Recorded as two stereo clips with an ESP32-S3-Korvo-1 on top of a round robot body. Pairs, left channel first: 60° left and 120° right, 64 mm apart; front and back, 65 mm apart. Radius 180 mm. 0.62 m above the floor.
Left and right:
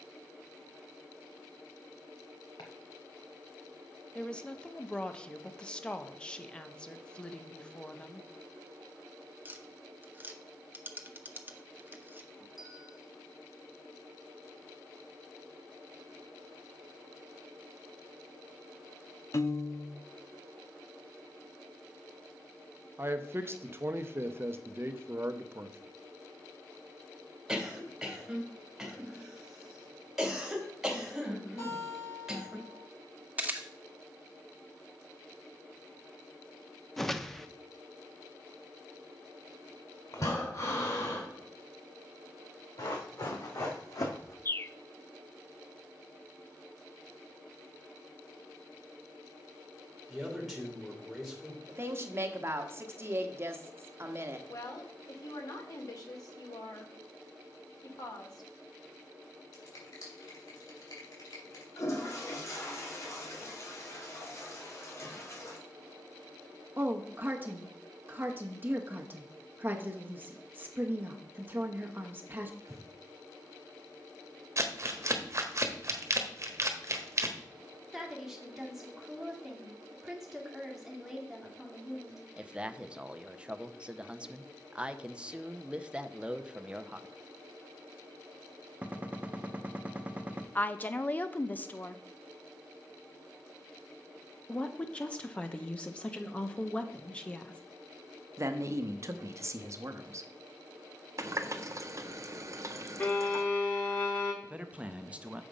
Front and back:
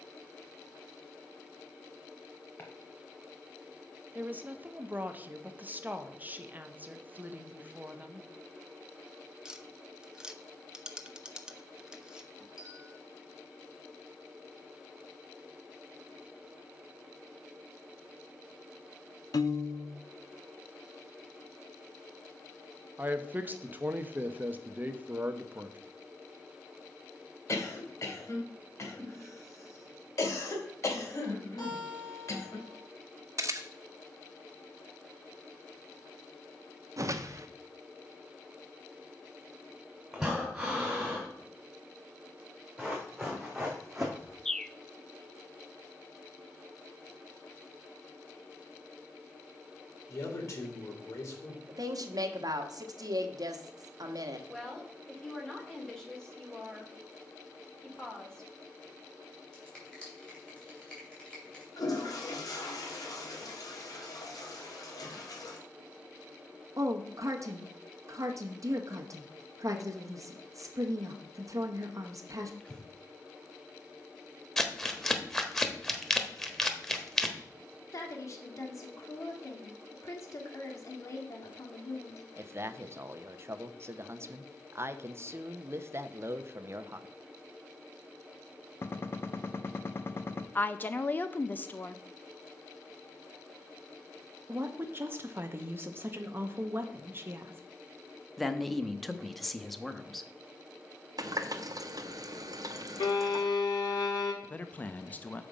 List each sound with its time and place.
2.6 s chopping: 60° left, 0.6 m
4.2 s a woman speaking: 130° left, 1.1 m
9.4 s tapping: 115° right, 1.1 m
12.6 s a bell: 35° right, 1.2 m
19.3 s a piano: 15° left, 0.8 m
23.0 s a man speaking: 140° right, 1.1 m
27.5 s a cough: 35° right, 3 m
31.6 s a guitar: 15° left, 2.5 m
33.4 s a camera shutter: straight behind, 1.4 m
37.0 s a whoosh: 145° left, 0.8 m
40.1 s breathing: 95° left, 2.5 m
42.8 s running footsteps: 85° left, 3.5 m; by 44.4 s 100° left, 1.7 m
44.5 s a bird: 75° left, 0.5 m
50.1 s a man speaking: 30° right, 3 m
51.7 s a woman speaking: 170° right, 1.3 m
54.5 s a woman speaking: 80° left, 2 m
59.5 s a finger snap: 75° left, 3.5 m
61.8 s a toilet flushing: 15° left, 2.5 m
66.8 s a woman speaking: 170° right, 1.1 m
72.6 s breathing: 75° right, 1.2 m
74.6 s crumpling: 80° right, 1.3 m
77.9 s a woman speaking: 35° right, 2 m
82.4 s a man speaking: 175° left, 0.8 m
88.8 s a gunshot: 55° right, 0.6 m
90.5 s a woman speaking: 25° left, 0.8 m
94.5 s a woman speaking: 130° left, 0.9 m
98.4 s a man speaking: 90° right, 1.0 m
101.2 s a running tap: 160° right, 0.8 m
103.0 s a violin: 10° right, 1.1 m
104.4 s a man speaking: 60° right, 0.8 m